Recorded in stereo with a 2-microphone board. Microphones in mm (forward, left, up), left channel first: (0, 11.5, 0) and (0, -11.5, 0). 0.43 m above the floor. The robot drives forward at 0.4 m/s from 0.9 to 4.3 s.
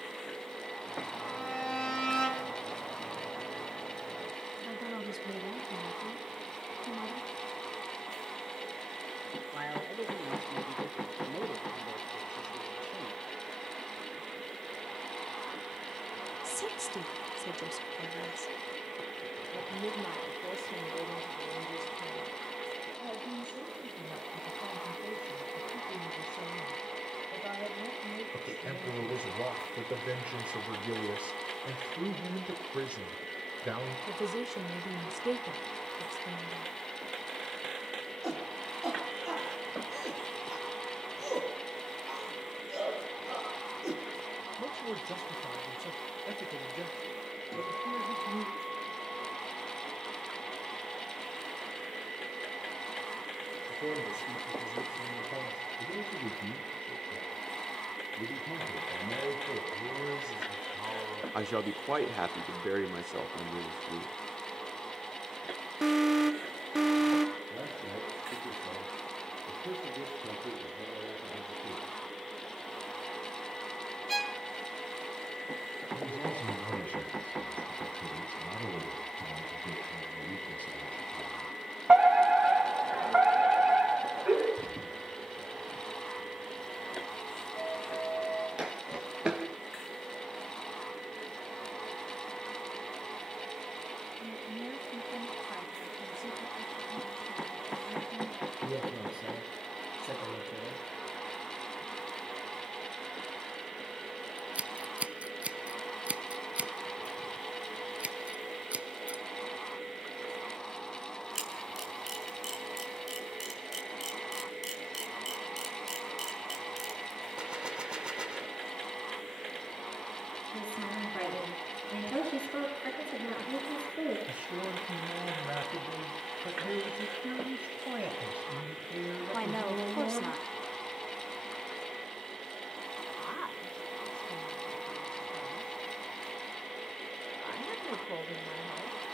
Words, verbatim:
I'll just put it out there. While everything else may be different, the motive in both cases is the same. Sixty, said Joseph Progress. At midnight, the horsemen rode into the Ranger's camp. I had been so taken up with the contemplation of the keeping of the same that I had not noticed. But the emperor was wroth with the vengeance of Virgilius and threw him into prison. Down. The physician may be mistaken, exclaimed he. Much more justified in such ethical objection, but here he knew. According to speech of physician in the past, the day to repeat, will be comforted by Mary Court. Yours is the power. I shall be quite happy to bury myself under this roof. Last night, speak yourself. The curse of this country is not all to education. It is also an ownership of activities, not only to my conviction of the weakness of education. Why, no, of course not. Ah. I have no cold in my heart.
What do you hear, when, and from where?
1.2 s a violin: 30° left (ahead or behind), 5 m; by 2.5 s 25° left (ahead or behind), 5.5 m
4.6 s a woman speaking: 5° right (ahead or behind), 3 m
9.5 s a man speaking: 35° right (ahead or behind), 1.0 m
16.4 s a woman speaking: 5° left (ahead or behind), 1.0 m
19.5 s a woman speaking: 20° left (ahead or behind), 1.5 m
23.0 s a woman speaking: 30° right (ahead or behind), 2.5 m
28.3 s a man speaking: 55° right (ahead or behind), 2.0 m
34.1 s a woman speaking: 10° right (ahead or behind), 1.5 m
38.2 s a shout: 10° right (ahead or behind), 9.5 m
44.6 s a man speaking: 5° left (ahead or behind), 1.5 m
47.5 s a guitar: centre (ahead or behind), 3 m
53.7 s a man speaking: 30° right (ahead or behind), 9.5 m
55.8 s a man speaking: 65° left (ahead or behind), 6.5 m
59.7 s a man speaking: 30° right (ahead or behind), 3 m
61.3 s a man speaking: 15° right (ahead or behind), 0.9 m
65.8 s an alarm: 5° right (ahead or behind), 0.7 m
67.5 s a man speaking: 20° right (ahead or behind), 6.5 m
74.1 s a violin: 5° left (ahead or behind), 0.7 m
75.9 s a man speaking: 80° left, 9 m
81.9 s a fire alarm: 35° right (ahead or behind), 5 m
84.6 s an alarm: 60° left (ahead or behind), 9.5 m
88.6 s footsteps: 25° right (ahead or behind), 3.5 m
94.2 s a woman speaking: 10° right (ahead or behind), 2.5 m
98.6 s a man speaking: 25° right (ahead or behind), 8 m
104.4 s scissors: 65° right (ahead or behind), 0.8 m
111.3 s a camera shutter: 5° right (ahead or behind), 6 m
117.4 s a gunshot: 35° right (ahead or behind), 1.5 m
120.5 s a woman speaking: 70° left (ahead or behind), 9.5 m
124.3 s a man speaking: 55° right (ahead or behind), 3 m
129.3 s a woman speaking: 35° left (ahead or behind), 0.9 m
133.2 s a woman speaking: 50° left (ahead or behind), 1.8 m